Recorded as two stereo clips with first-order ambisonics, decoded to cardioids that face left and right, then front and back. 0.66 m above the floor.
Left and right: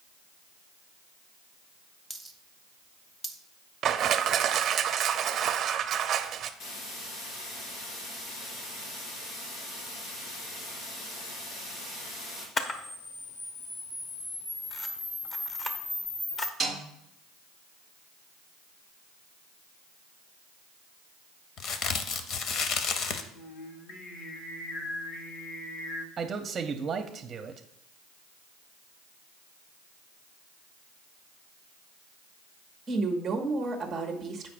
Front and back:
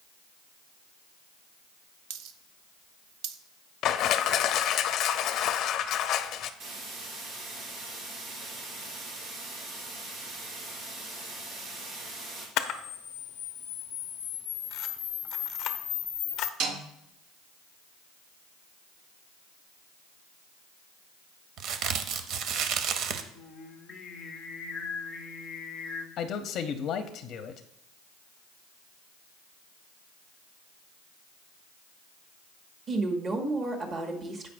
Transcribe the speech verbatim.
I don't say you'd like to do it. He knew no more about a beast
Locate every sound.
2.1 s a dropped coin: straight behind, 0.8 m
3.8 s crushing: 40° right, 0.5 m
6.6 s a hiss: 135° left, 3 m
12.6 s a camera shutter: 25° left, 0.8 m
16.6 s a snare drum: 175° left, 4 m
21.6 s a crack: 140° left, 0.7 m
23.3 s singing: 60° left, 1.6 m
26.2 s a man speaking: 30° right, 0.7 m
32.9 s a woman speaking: 140° right, 1.2 m